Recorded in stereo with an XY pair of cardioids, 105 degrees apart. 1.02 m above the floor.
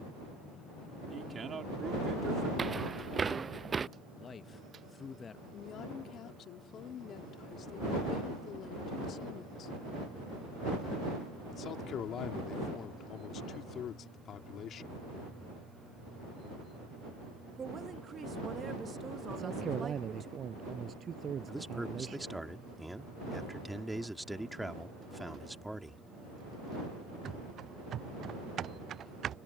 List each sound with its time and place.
1.1 s a man speaking: 40° right
2.6 s footsteps: 30° right
4.2 s a man speaking: 45° left
5.5 s a woman speaking: 65° left
11.5 s a man speaking: 65° left
17.6 s a woman speaking: 40° right
19.3 s a man speaking: 45° right
21.5 s a man speaking: 5° right
27.2 s running footsteps: 55° right